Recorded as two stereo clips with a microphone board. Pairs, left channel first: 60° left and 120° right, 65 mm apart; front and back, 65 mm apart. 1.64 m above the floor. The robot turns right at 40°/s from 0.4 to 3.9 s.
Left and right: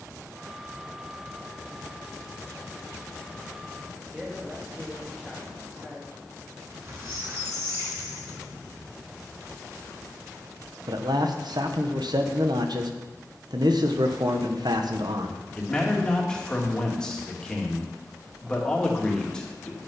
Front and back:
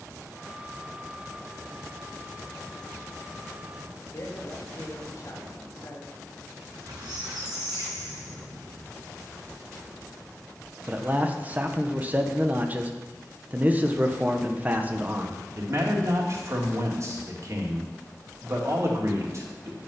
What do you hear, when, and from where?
4.1 s a man speaking: 40° right, 3.5 m
6.6 s a squeak: 165° right, 6 m
10.9 s a man speaking: 115° right, 1.4 m
15.6 s a man speaking: 140° left, 3 m